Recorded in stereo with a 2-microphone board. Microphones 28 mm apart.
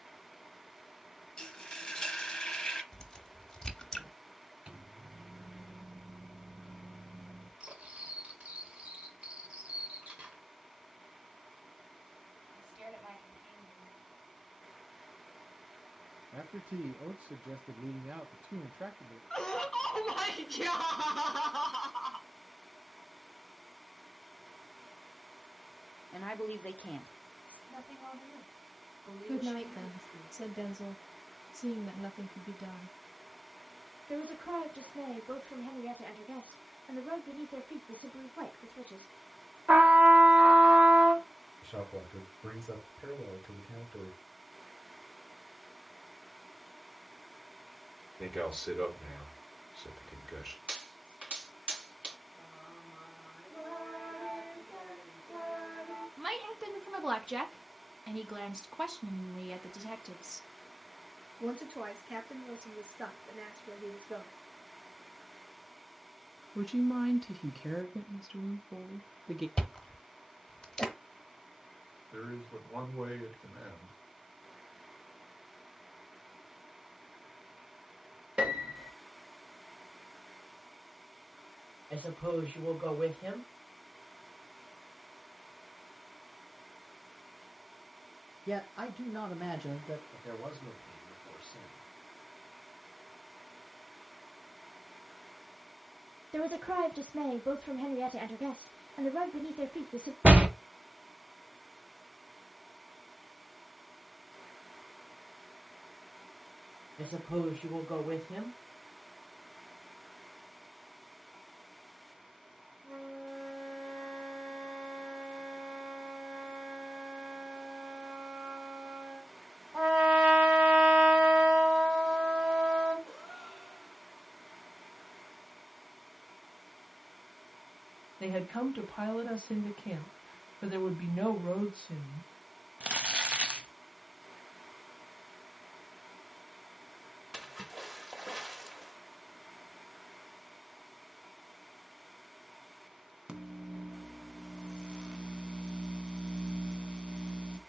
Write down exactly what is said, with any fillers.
I'm scared it might be dangerous. After tea, Oates suggested leaving out the two intractable. Oh my god! And I believe they can't. Nothing wrong with you. Good night, then, said Denzil, seeing that nothing could be done. There was a cry of dismay, both from Henrietta and her guests, and the rug beneath their feet was simply white with switches. Shopwalker brings up parallel to the counter. I think I'll sit up now, said the concussion. Might have been from a blackjack, and he glanced questioningly at the detectives. Once or twice, Captain Wilson was stopped and asked where he was going. Would you mind taking care of it, Mister Wingfold? The gate. There is but one way it can end. I suppose you will go with him? Yet I do not imagine that there was no pain before sin. There was a cry of dismay, both from Henrietta and her guests, and the rug beneath their feet was so... I suppose you will go with him? They had come to pilot us into camp, for there would be no road soon.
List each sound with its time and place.
1.4 s frying: 30° left (ahead or behind), 0.9 m
2.9 s a crack: 25° left (ahead or behind), 0.8 m
4.7 s a microwave: 45° right (ahead or behind), 0.6 m
7.6 s cutlery clinking: 60° right (ahead or behind), 1.3 m
12.5 s a woman speaking: 50° right (ahead or behind), 3 m
16.3 s a man speaking: 70° right (ahead or behind), 0.5 m
19.3 s laughter: 25° left (ahead or behind), 0.6 m
26.1 s a woman speaking: 55° left (ahead or behind), 0.5 m
27.7 s a woman speaking: 15° right (ahead or behind), 2.5 m
29.3 s a woman speaking: 5° left (ahead or behind), 1.3 m
34.1 s a woman speaking: 60° right (ahead or behind), 1.4 m
39.7 s a trumpet: 75° right (ahead or behind), 0.9 m
41.6 s a man speaking: 5° right (ahead or behind), 2.5 m
48.2 s a man speaking: 35° right (ahead or behind), 2.5 m
50.7 s a pop: 50° right (ahead or behind), 2.5 m
52.4 s singing: 5° right (ahead or behind), 1.4 m
56.2 s a woman speaking: 30° right (ahead or behind), 1.0 m
61.4 s a woman speaking: 45° right (ahead or behind), 1.4 m
66.5 s a woman speaking: 5° right (ahead or behind), 0.7 m
69.6 s chewing: 25° left (ahead or behind), 1.0 m
72.1 s a man speaking: 60° right (ahead or behind), 2.5 m
78.4 s a piano: 50° right (ahead or behind), 1.1 m
81.9 s a woman speaking: 60° right (ahead or behind), 2.5 m
88.5 s a man speaking: 15° left (ahead or behind), 0.6 m
90.1 s a man speaking: 45° right (ahead or behind), 1.7 m
96.3 s a woman speaking: 50° right (ahead or behind), 0.6 m
100.2 s a door slam: 65° right (ahead or behind), 0.6 m
107.0 s a woman speaking: 60° right (ahead or behind), 1.1 m
112.8 s a flute: 55° right (ahead or behind), 1.3 m
119.7 s a trumpet: 60° right (ahead or behind), 2.0 m
123.0 s a gasp: 15° right (ahead or behind), 1.6 m
128.2 s a woman speaking: 40° left (ahead or behind), 0.8 m
132.8 s crumpling: 55° right (ahead or behind), 0.7 m
137.3 s a splash: 25° right (ahead or behind), 0.8 m
143.3 s a microwave: 35° right (ahead or behind), 1.1 m